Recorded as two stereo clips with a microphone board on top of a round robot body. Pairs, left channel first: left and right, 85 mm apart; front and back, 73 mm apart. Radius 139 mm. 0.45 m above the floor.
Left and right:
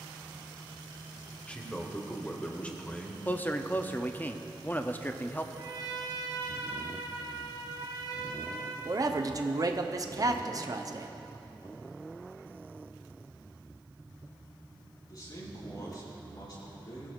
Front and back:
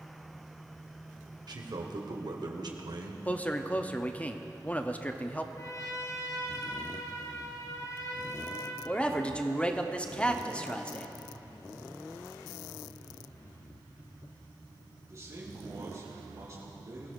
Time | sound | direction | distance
1.5 | a man speaking | 165° left | 1.8 m
3.2 | a man speaking | 45° left | 1.0 m
5.5 | a trumpet | 45° right | 1.9 m
8.8 | a man speaking | 70° right | 1.3 m
15.1 | a man speaking | 130° left | 5 m